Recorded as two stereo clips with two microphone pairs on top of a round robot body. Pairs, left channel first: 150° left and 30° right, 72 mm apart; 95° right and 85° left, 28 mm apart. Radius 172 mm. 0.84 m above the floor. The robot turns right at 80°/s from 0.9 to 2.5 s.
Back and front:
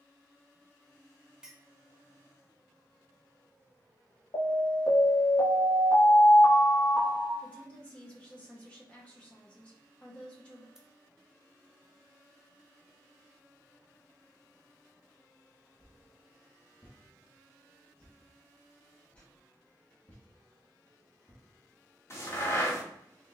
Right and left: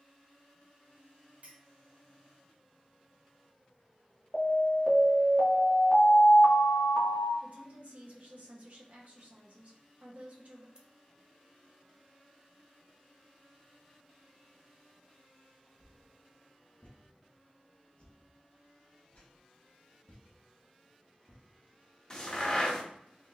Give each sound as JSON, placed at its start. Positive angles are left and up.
{"t": 1.4, "sound": "a clink", "azimuth_deg": 50, "distance_m": 0.8}
{"t": 4.3, "sound": "an alarm", "azimuth_deg": 180, "distance_m": 1.5}
{"t": 7.4, "sound": "a woman speaking", "azimuth_deg": 70, "distance_m": 1.0}
{"t": 10.8, "sound": "scissors", "azimuth_deg": 35, "distance_m": 1.1}
{"t": 15.8, "sound": "a whoosh", "azimuth_deg": -145, "distance_m": 0.5}
{"t": 22.1, "sound": "a crack", "azimuth_deg": -150, "distance_m": 1.0}